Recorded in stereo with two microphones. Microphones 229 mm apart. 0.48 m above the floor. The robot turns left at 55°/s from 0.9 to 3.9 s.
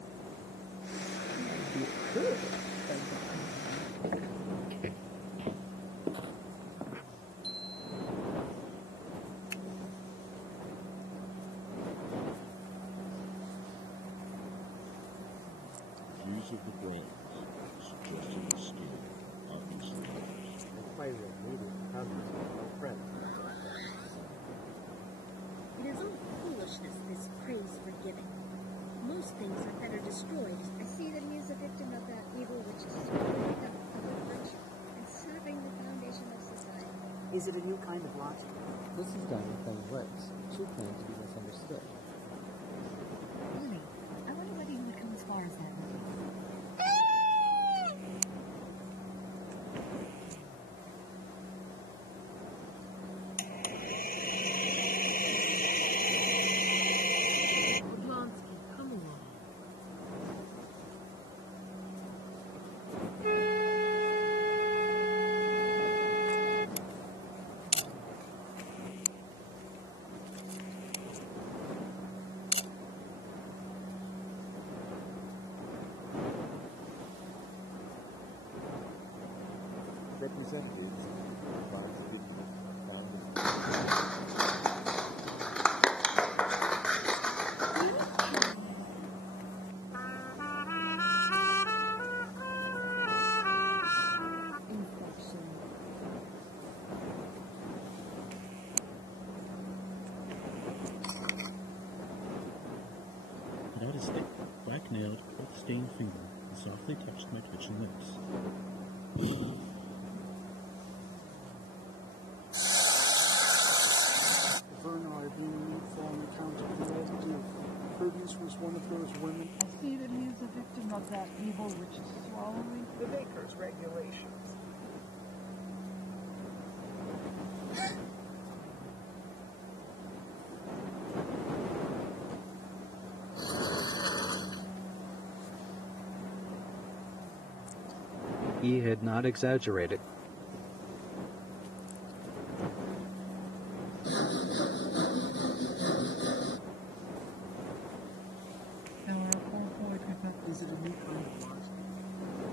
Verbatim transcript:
Views of the grounds, suggesting a skin, obviously. That's why we're meeting cousins or friends. It is all foolishness, this praise for giving. Most things are better destroyed. I see that he is a victim of that evil which is spreading up public virtue and sapping the foundation of society. Is it a new kind of logic? This is done in plain words, too plain to be misunderstood. Really, I wonder whether you would come as far as that. Representatives of Without his thick, black-nailed, coat-stained finger, he softly touched my twitching lips. Produce was one of those women. I see that he is a victim of that evil which is swallowing the baker's regulations. He had not exaggerated. Is it a new kind of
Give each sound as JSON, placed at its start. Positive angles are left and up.
{"t": 1.3, "sound": "a man speaking", "azimuth_deg": -130}
{"t": 4.0, "sound": "footsteps", "side_deg": -45}
{"t": 7.4, "sound": "a chime", "side_deg": 25}
{"t": 9.5, "sound": "a finger snap", "side_deg": -15}
{"t": 16.1, "sound": "a man speaking", "side_deg": -30}
{"t": 20.8, "sound": "a man speaking", "side_deg": 15}
{"t": 23.1, "sound": "a zipper", "side_deg": 50}
{"t": 25.8, "sound": "a woman speaking", "side_deg": 45}
{"t": 30.8, "sound": "a woman speaking", "side_deg": 40}
{"t": 37.3, "sound": "a man speaking", "side_deg": -15}
{"t": 39.0, "sound": "a man speaking", "side_deg": 15}
{"t": 43.6, "sound": "a woman speaking", "side_deg": 40}
{"t": 46.8, "sound": "a scream", "side_deg": -35}
{"t": 53.4, "sound": "a blender", "side_deg": 40}
{"t": 57.9, "sound": "a woman speaking", "side_deg": 75}
{"t": 63.2, "sound": "a flute", "side_deg": -35}
{"t": 66.8, "sound": "a camera shutter", "side_deg": 25}
{"t": 80.2, "sound": "a man speaking", "side_deg": 15}
{"t": 83.4, "sound": "scissors", "side_deg": 5}
{"t": 87.8, "sound": "a child speaking", "side_deg": 85}
{"t": 89.9, "sound": "a trumpet", "side_deg": 10}
{"t": 94.7, "sound": "a woman speaking", "side_deg": -40}
{"t": 101.0, "sound": "chewing", "side_deg": -15}
{"t": 103.8, "sound": "a man speaking", "side_deg": 65}
{"t": 109.2, "sound": "an explosion", "side_deg": 25}
{"t": 112.5, "sound": "frying", "side_deg": -20}
{"t": 114.7, "sound": "a man speaking", "side_deg": -20}
{"t": 119.6, "sound": "a woman speaking", "side_deg": 5}
{"t": 123.0, "sound": "a woman speaking", "side_deg": -10}
{"t": 127.7, "sound": "a gasp", "side_deg": -15}
{"t": 133.4, "sound": "a sliding door", "side_deg": 20}
{"t": 138.6, "sound": "a man speaking", "side_deg": -5}
{"t": 144.1, "sound": "sawing", "side_deg": 55}
{"t": 149.1, "sound": "a woman speaking", "side_deg": -50}
{"t": 150.4, "sound": "a man speaking", "side_deg": 20}